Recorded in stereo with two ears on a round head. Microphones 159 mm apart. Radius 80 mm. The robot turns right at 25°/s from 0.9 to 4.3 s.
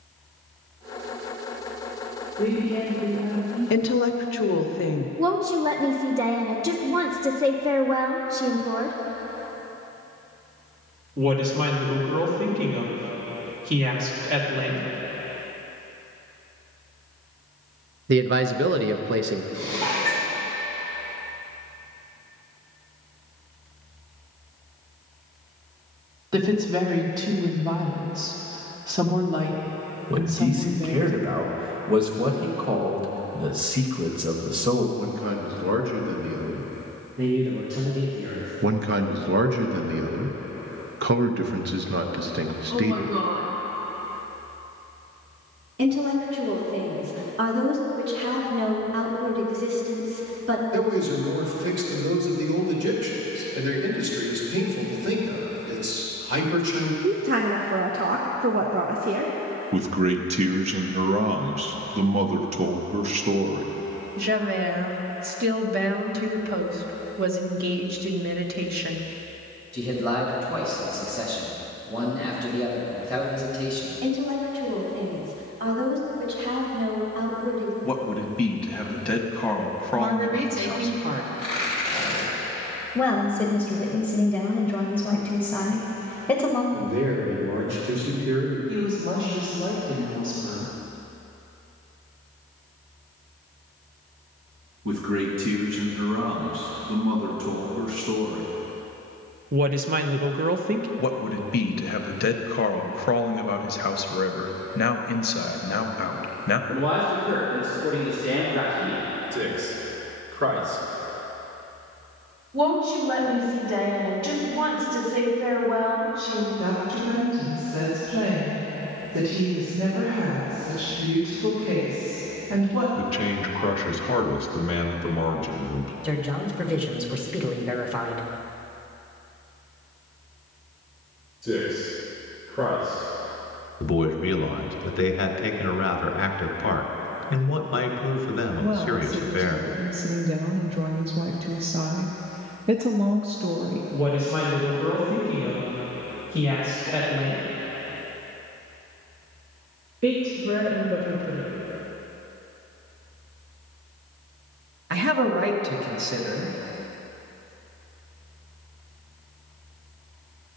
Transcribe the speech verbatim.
Intellectual thing. Won't you let me see Diana just once to say farewell? She implored. What is my little girl thinking of? He asked at length. The advisability of placing if it's varied too in violence, some were light. What Giese cared about was what he called the secrets of the soul. One kind was larger than the other. They knew the motility of the earth. One kind was larger than the other. Color differences not distinctly stated. Oh my God. Intellectual things are those which have no outward existence, but their ways are more fixed than those of the old Egyptians, and their industry is painful to think of. It's hyper-Chinese. Time enough for our talk, for what brought us here. With great tears in her eyes, the mother told her story. Javert, still bound to the post, was engaged in meditation. She had lied twice in succession, one after the other, without hesitation. Intellectual things are those which have no outward existence. What would it be to have the dead Karl crawling Marguerite taking part. Well, said Mister Whitney, sitting down and drawing his wife to his side. It's a long... There he marched to security. He was much disliked in Mossberg. With great tears in her eyes, the mother told her story. What is my little girl thinking? What would it be to have the dead Karl crawling about his house forever, now inside, now out, now... For the last of Kirk, supporting the Stan Kraski. Six. Christ. Won't you let me see Diana just once to say farewell? She... Doctor Benton says plain that he has never had such beautiful case. And what... The change crushes hardest the man at the margin. Sir John's provisions were speedily verified. Six. Christ. The boys realized that they had taken a rather active part in what might prove for them well, a serious affair. Well, sitting down and drawing his wife to his side. It's a long story. What is my little girl thinking of? He asked at length. Baked bread and butter pudding. I have a right to consider.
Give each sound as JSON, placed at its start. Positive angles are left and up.
{"t": 2.4, "sound": "a woman speaking", "azimuth_deg": 165, "distance_m": 2.0}
{"t": 3.7, "sound": "a woman speaking", "side_deg": 65, "distance_m": 0.6}
{"t": 5.2, "sound": "a woman speaking", "side_deg": -20, "distance_m": 0.6}
{"t": 11.2, "sound": "a woman speaking", "side_deg": -45, "distance_m": 1.8}
{"t": 18.1, "sound": "a man speaking", "side_deg": -65, "distance_m": 0.5}
{"t": 19.5, "sound": "dishes clattering", "side_deg": -30, "distance_m": 2.5}
{"t": 26.3, "sound": "a woman speaking", "side_deg": -25, "distance_m": 1.1}
{"t": 30.1, "sound": "a man speaking", "side_deg": -25, "distance_m": 1.0}
{"t": 35.0, "sound": "a man speaking", "side_deg": -80, "distance_m": 1.0}
{"t": 37.2, "sound": "a man speaking", "side_deg": -60, "distance_m": 1.3}
{"t": 38.6, "sound": "a man speaking", "side_deg": -60, "distance_m": 0.7}
{"t": 42.7, "sound": "a woman speaking", "side_deg": -40, "distance_m": 1.9}
{"t": 45.8, "sound": "a woman speaking", "side_deg": -70, "distance_m": 2.0}
{"t": 50.7, "sound": "a man speaking", "side_deg": -65, "distance_m": 3.0}
{"t": 57.0, "sound": "a woman speaking", "side_deg": -50, "distance_m": 0.5}
{"t": 59.7, "sound": "a man speaking", "side_deg": -35, "distance_m": 0.6}
{"t": 64.2, "sound": "a woman speaking", "side_deg": -55, "distance_m": 0.9}
{"t": 69.7, "sound": "a man speaking", "side_deg": -25, "distance_m": 3.0}
{"t": 74.0, "sound": "a woman speaking", "side_deg": -60, "distance_m": 3.0}
{"t": 77.8, "sound": "a man speaking", "side_deg": 5, "distance_m": 1.1}
{"t": 80.0, "sound": "a woman speaking", "side_deg": -40, "distance_m": 1.1}
{"t": 81.4, "sound": "tearing paper", "side_deg": -60, "distance_m": 2.5}
{"t": 83.0, "sound": "a woman speaking", "side_deg": 10, "distance_m": 0.9}
{"t": 86.7, "sound": "a man speaking", "side_deg": -65, "distance_m": 1.6}
{"t": 88.7, "sound": "a woman speaking", "side_deg": -45, "distance_m": 1.9}
{"t": 94.8, "sound": "a man speaking", "side_deg": -80, "distance_m": 1.3}
{"t": 99.5, "sound": "a woman speaking", "side_deg": -50, "distance_m": 0.6}
{"t": 101.0, "sound": "a man speaking", "side_deg": 55, "distance_m": 0.7}
{"t": 106.7, "sound": "a man speaking", "side_deg": -75, "distance_m": 2.0}
{"t": 109.3, "sound": "a man speaking", "side_deg": -65, "distance_m": 1.6}
{"t": 112.5, "sound": "a woman speaking", "side_deg": -60, "distance_m": 3.0}
{"t": 116.6, "sound": "a woman speaking", "side_deg": -85, "distance_m": 2.0}
{"t": 123.0, "sound": "a man speaking", "side_deg": 35, "distance_m": 0.7}
{"t": 126.0, "sound": "a man speaking", "side_deg": -5, "distance_m": 1.0}
{"t": 131.4, "sound": "a man speaking", "side_deg": -10, "distance_m": 2.5}
{"t": 133.8, "sound": "a man speaking", "side_deg": 70, "distance_m": 0.8}
{"t": 138.6, "sound": "a woman speaking", "side_deg": -30, "distance_m": 0.5}
{"t": 143.9, "sound": "a woman speaking", "side_deg": -15, "distance_m": 1.8}
{"t": 150.0, "sound": "a woman speaking", "side_deg": -45, "distance_m": 1.3}
{"t": 154.9, "sound": "a man speaking", "side_deg": -60, "distance_m": 1.0}